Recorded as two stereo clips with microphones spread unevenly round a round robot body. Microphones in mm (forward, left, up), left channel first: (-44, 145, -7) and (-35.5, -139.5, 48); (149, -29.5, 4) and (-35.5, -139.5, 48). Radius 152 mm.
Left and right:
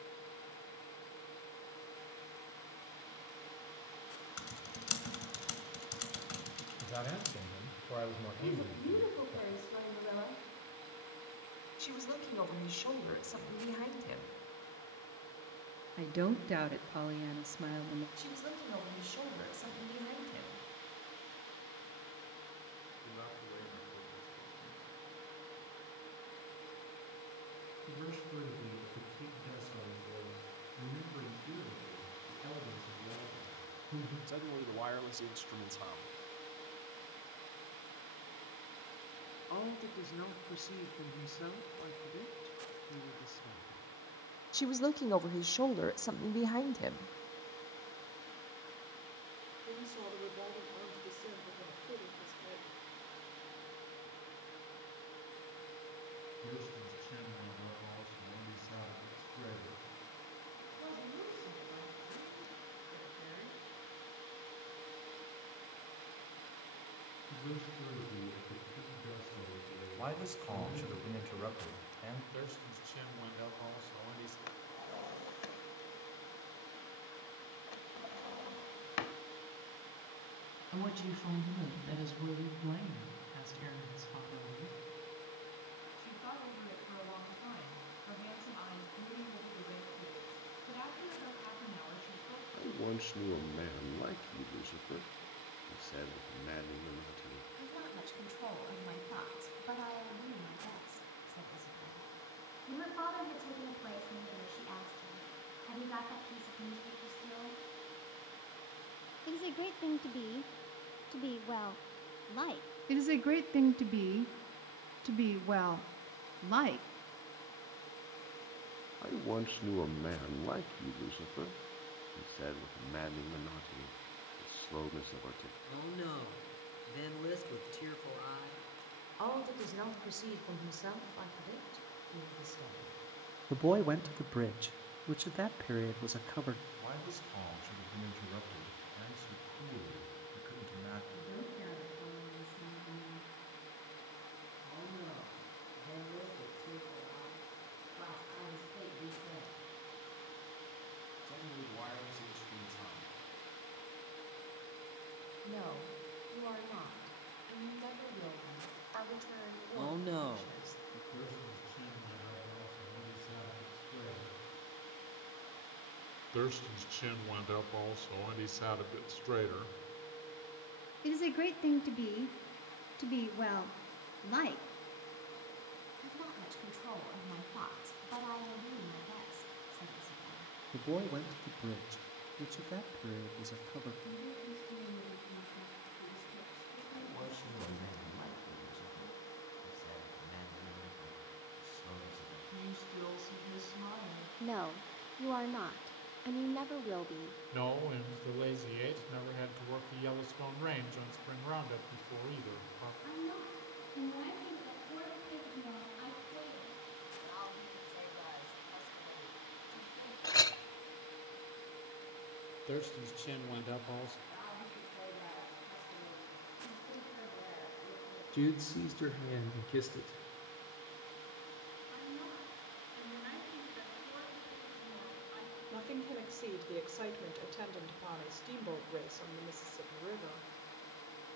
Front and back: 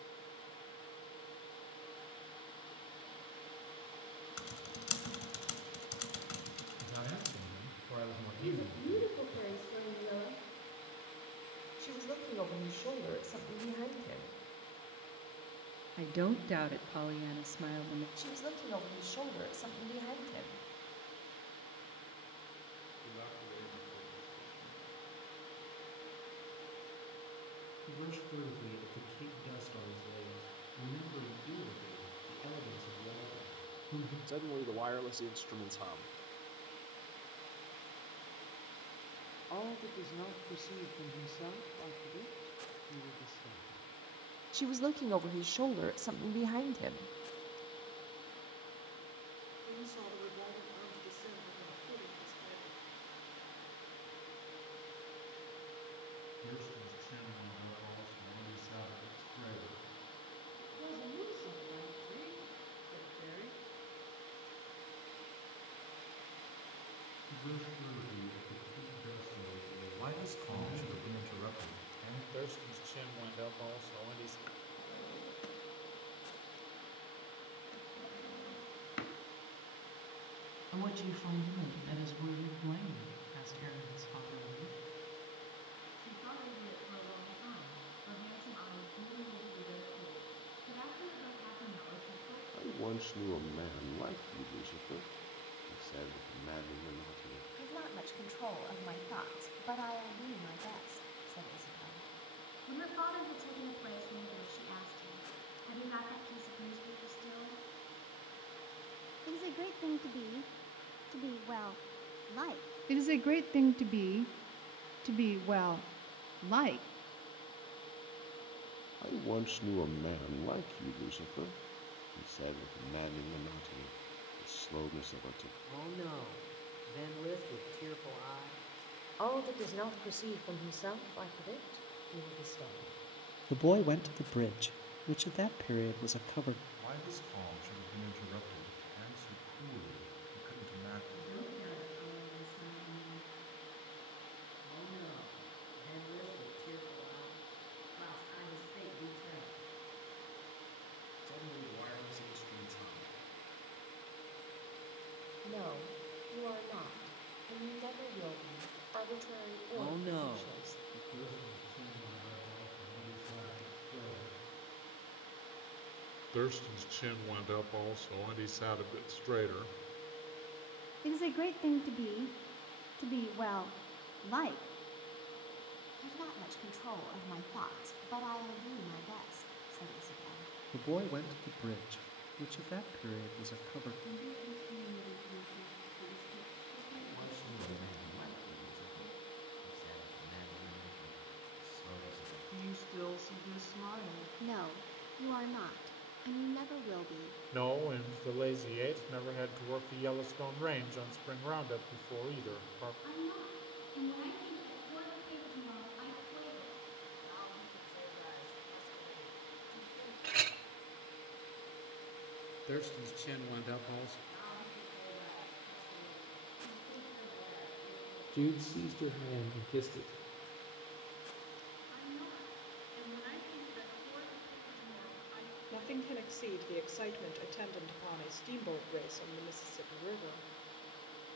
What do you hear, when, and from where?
4.4 s typing on a keyboard: 50° left, 2 m
6.8 s a man speaking: 170° left, 2.5 m
8.4 s a woman speaking: 75° left, 1.8 m
11.8 s a woman speaking: 105° left, 2.5 m
16.0 s a woman speaking: 135° right, 1.2 m
18.2 s a woman speaking: 40° right, 4 m
23.1 s a man speaking: 65° left, 2.5 m
27.9 s a man speaking: 25° right, 8 m
34.3 s a man speaking: 75° right, 1.1 m
39.5 s a woman speaking: 90° left, 1.3 m
44.5 s a woman speaking: 130° left, 0.6 m
49.7 s a woman speaking: 155° right, 2 m
56.4 s a man speaking: 40° left, 4 m
60.6 s a woman speaking: 95° right, 8.5 m
67.3 s a man speaking: 45° left, 8.5 m
70.0 s a man speaking: straight behind, 3 m
72.3 s a man speaking: 85° right, 3 m
74.5 s a drawer: 85° left, 0.9 m
80.7 s a woman speaking: 135° right, 4 m
86.0 s a woman speaking: 80° left, 5 m
92.5 s a man speaking: 75° left, 1.2 m
97.6 s a woman speaking: 50° right, 4 m
102.7 s a woman speaking: 5° left, 5.5 m
109.3 s a woman speaking: 130° left, 0.6 m
112.9 s a woman speaking: 115° right, 0.8 m
119.0 s a man speaking: 25° left, 0.8 m
125.7 s a man speaking: 120° left, 1.5 m
129.2 s a woman speaking: 45° right, 2.5 m
133.5 s a man speaking: 5° left, 0.7 m
136.8 s a man speaking: 130° right, 4 m
141.1 s a woman speaking: 30° left, 9.5 m
144.6 s a man speaking: 10° right, 10 m
151.3 s a man speaking: 5° left, 4 m
155.4 s a woman speaking: 85° right, 3.5 m
159.8 s a man speaking: 160° right, 0.8 m
161.1 s a man speaking: 135° left, 9.5 m
166.3 s a man speaking: 120° right, 1.8 m
171.0 s a woman speaking: 90° left, 1.3 m
176.0 s a woman speaking: 45° right, 4.5 m
180.7 s a man speaking: straight ahead, 1.2 m
184.0 s a woman speaking: 80° left, 7.5 m
186.9 s a man speaking: 55° left, 5 m
192.5 s a woman speaking: 70° right, 5 m
194.4 s a woman speaking: straight behind, 0.9 m
197.5 s a man speaking: 65° right, 2 m
203.0 s a woman speaking: 35° left, 7.5 m
207.2 s a woman speaking: 65° left, 2.5 m
210.2 s a clink: 155° left, 0.6 m
212.7 s a man speaking: 30° left, 1.7 m
214.3 s a woman speaking: 35° left, 7 m
218.3 s a man speaking: 80° left, 1.2 m
221.9 s a woman speaking: 130° right, 9 m
225.7 s a woman speaking: 10° right, 2 m